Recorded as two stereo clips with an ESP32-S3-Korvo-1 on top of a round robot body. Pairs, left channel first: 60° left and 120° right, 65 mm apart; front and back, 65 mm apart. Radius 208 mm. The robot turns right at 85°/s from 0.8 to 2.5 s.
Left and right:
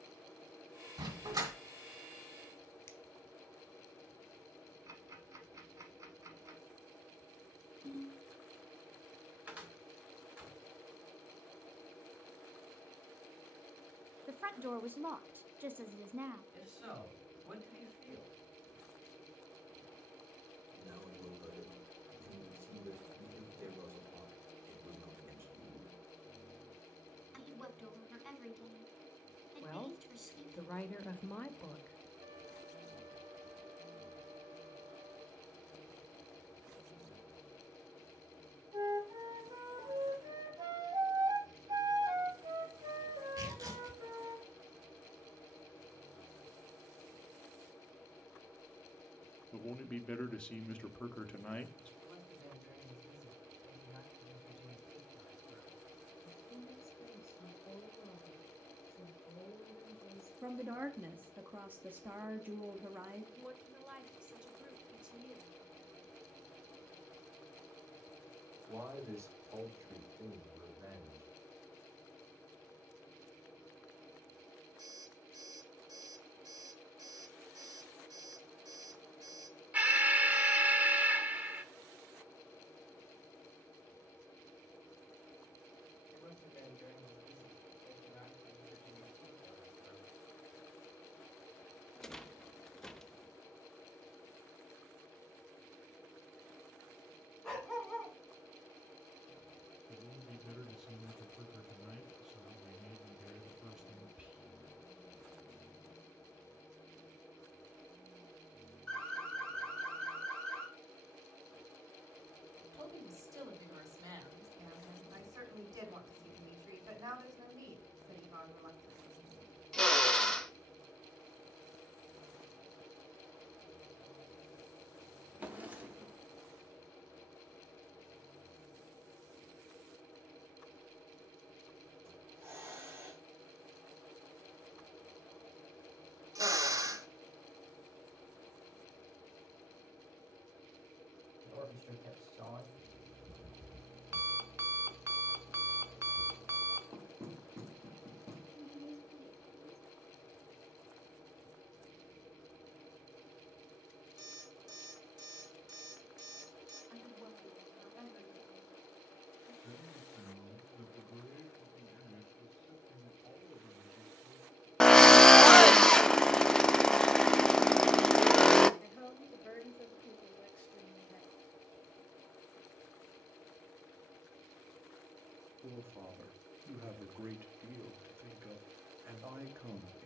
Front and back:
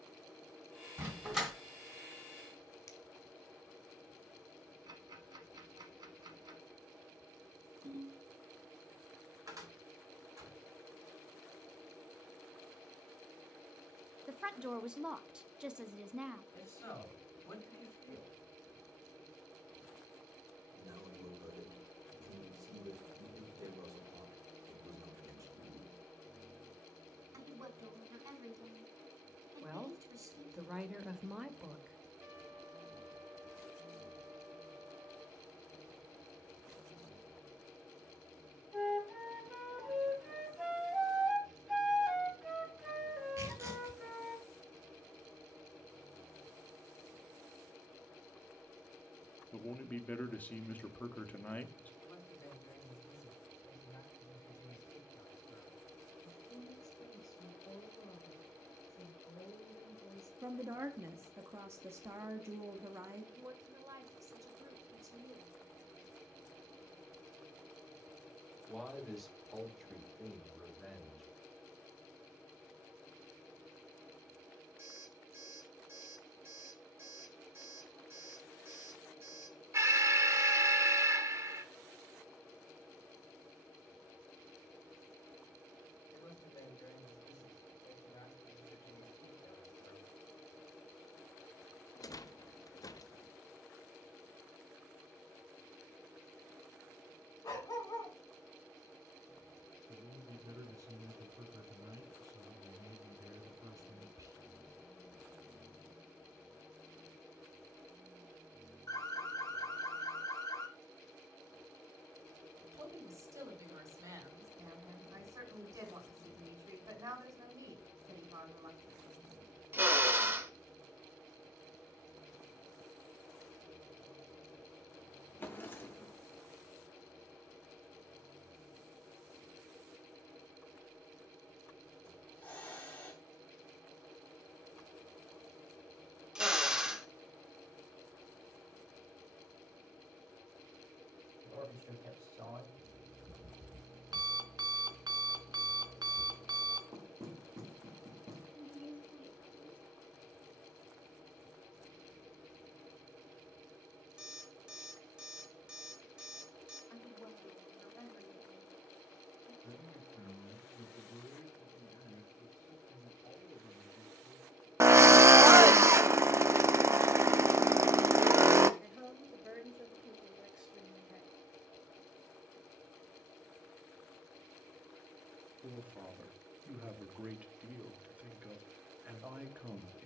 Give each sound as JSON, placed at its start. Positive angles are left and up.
{"t": 1.0, "sound": "a dog barking", "azimuth_deg": -130, "distance_m": 2.0}
{"t": 2.9, "sound": "a finger snap", "azimuth_deg": 20, "distance_m": 1.4}
{"t": 4.9, "sound": "ticking", "azimuth_deg": -160, "distance_m": 1.0}
{"t": 7.8, "sound": "a ringtone", "azimuth_deg": -145, "distance_m": 2.0}
{"t": 9.5, "sound": "a cupboard door", "azimuth_deg": 175, "distance_m": 2.5}
{"t": 14.3, "sound": "a woman speaking", "azimuth_deg": -115, "distance_m": 0.9}
{"t": 16.5, "sound": "a man speaking", "azimuth_deg": -45, "distance_m": 3.5}
{"t": 20.7, "sound": "a man speaking", "azimuth_deg": -170, "distance_m": 2.5}
{"t": 27.3, "sound": "a woman speaking", "azimuth_deg": 155, "distance_m": 1.7}
{"t": 29.6, "sound": "a woman speaking", "azimuth_deg": 105, "distance_m": 1.0}
{"t": 32.2, "sound": "a trumpet", "azimuth_deg": -135, "distance_m": 2.5}
{"t": 38.7, "sound": "a flute", "azimuth_deg": -100, "distance_m": 1.2}
{"t": 43.4, "sound": "tearing paper", "azimuth_deg": -145, "distance_m": 3.5}
{"t": 49.5, "sound": "a man speaking", "azimuth_deg": 10, "distance_m": 1.0}
{"t": 52.0, "sound": "a man speaking", "azimuth_deg": -40, "distance_m": 3.5}
{"t": 56.2, "sound": "a woman speaking", "azimuth_deg": 15, "distance_m": 2.0}
{"t": 60.4, "sound": "a woman speaking", "azimuth_deg": -165, "distance_m": 1.1}
{"t": 63.3, "sound": "a woman speaking", "azimuth_deg": 165, "distance_m": 1.6}
{"t": 68.7, "sound": "a man speaking", "azimuth_deg": -90, "distance_m": 1.9}
{"t": 74.8, "sound": "an alarm clock", "azimuth_deg": -130, "distance_m": 2.5}
{"t": 79.7, "sound": "an alarm", "azimuth_deg": 180, "distance_m": 1.0}
{"t": 86.1, "sound": "a man speaking", "azimuth_deg": 0, "distance_m": 2.5}
{"t": 92.0, "sound": "a rattle", "azimuth_deg": -20, "distance_m": 0.6}
{"t": 97.4, "sound": "a dog barking", "azimuth_deg": -25, "distance_m": 2.5}
{"t": 99.9, "sound": "a man speaking", "azimuth_deg": 155, "distance_m": 1.9}
{"t": 104.2, "sound": "whispering", "azimuth_deg": 175, "distance_m": 3.0}
{"t": 108.9, "sound": "an alarm", "azimuth_deg": -20, "distance_m": 2.5}
{"t": 112.7, "sound": "a woman speaking", "azimuth_deg": -150, "distance_m": 3.5}
{"t": 114.6, "sound": "a woman speaking", "azimuth_deg": -150, "distance_m": 3.5}
{"t": 119.7, "sound": "a drill", "azimuth_deg": 135, "distance_m": 1.0}
{"t": 125.4, "sound": "a drawer", "azimuth_deg": -55, "distance_m": 1.1}
{"t": 132.1, "sound": "a hiss", "azimuth_deg": -65, "distance_m": 2.5}
{"t": 136.3, "sound": "a drill", "azimuth_deg": -100, "distance_m": 1.0}
{"t": 141.4, "sound": "a man speaking", "azimuth_deg": -135, "distance_m": 2.5}
{"t": 142.8, "sound": "an alarm clock", "azimuth_deg": -170, "distance_m": 0.9}
{"t": 146.9, "sound": "knocking", "azimuth_deg": -160, "distance_m": 1.8}
{"t": 148.5, "sound": "a woman speaking", "azimuth_deg": -125, "distance_m": 1.8}
{"t": 154.2, "sound": "an alarm clock", "azimuth_deg": -105, "distance_m": 2.0}
{"t": 156.9, "sound": "a woman speaking", "azimuth_deg": -55, "distance_m": 2.5}
{"t": 159.6, "sound": "a man speaking", "azimuth_deg": -25, "distance_m": 3.5}
{"t": 164.8, "sound": "a drill", "azimuth_deg": 140, "distance_m": 0.5}
{"t": 168.8, "sound": "a woman speaking", "azimuth_deg": 115, "distance_m": 1.3}
{"t": 175.6, "sound": "a man speaking", "azimuth_deg": -130, "distance_m": 1.2}